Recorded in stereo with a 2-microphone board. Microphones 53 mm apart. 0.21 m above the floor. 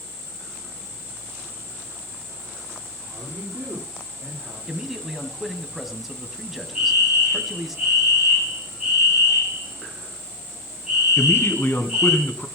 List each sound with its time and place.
3.1 s a man speaking: 65° right (ahead or behind), 6 m; by 4.6 s 60° right (ahead or behind), 6.5 m
4.7 s a man speaking: 5° right (ahead or behind), 1.9 m
6.8 s a fire alarm: 20° right (ahead or behind), 6.5 m
11.2 s a man speaking: 45° left (ahead or behind), 2 m